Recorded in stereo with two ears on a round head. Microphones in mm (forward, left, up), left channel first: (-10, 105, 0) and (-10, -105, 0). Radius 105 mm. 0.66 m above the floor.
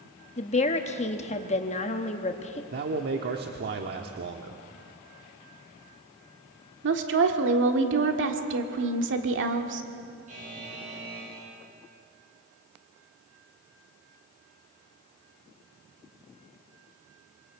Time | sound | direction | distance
0.4 | a woman speaking | 30° left (ahead or behind) | 1.2 m
2.7 | a man speaking | 45° right (ahead or behind) | 1.1 m
6.8 | a woman speaking | 55° right (ahead or behind) | 1.8 m
10.3 | a buzzer | 35° right (ahead or behind) | 9 m